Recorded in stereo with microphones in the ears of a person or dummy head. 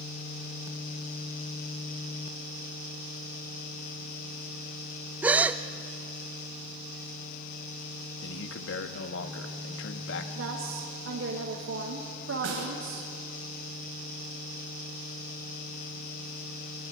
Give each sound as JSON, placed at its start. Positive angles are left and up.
{"t": 5.2, "sound": "a gasp", "side_deg": -10, "distance_m": 0.5}
{"t": 8.2, "sound": "a man speaking", "side_deg": 75, "distance_m": 1.5}
{"t": 10.3, "sound": "a woman speaking", "side_deg": -70, "distance_m": 1.4}
{"t": 12.4, "sound": "a snare drum", "side_deg": -80, "distance_m": 4.5}